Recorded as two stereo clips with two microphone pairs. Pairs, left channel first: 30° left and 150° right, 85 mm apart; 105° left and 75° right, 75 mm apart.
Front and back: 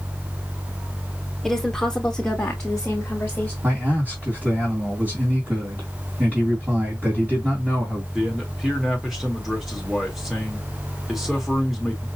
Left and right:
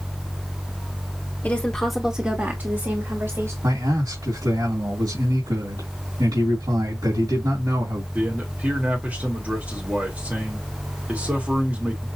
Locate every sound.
1.4 s a woman speaking: 110° left, 1.2 m; by 3.5 s 45° right, 2 m
3.6 s a man speaking: 80° right, 3 m
8.2 s a man speaking: 70° right, 1.3 m